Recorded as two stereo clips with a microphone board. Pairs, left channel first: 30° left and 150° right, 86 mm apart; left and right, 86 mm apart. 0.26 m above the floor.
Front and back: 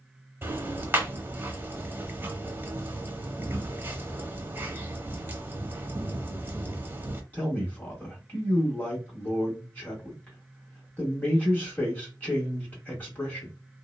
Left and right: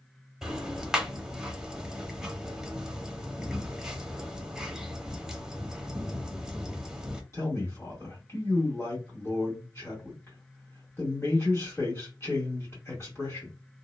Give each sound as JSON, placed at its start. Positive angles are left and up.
{"t": 0.4, "sound": "ticking", "azimuth_deg": -160, "distance_m": 0.7}
{"t": 7.3, "sound": "a man speaking", "azimuth_deg": 85, "distance_m": 1.7}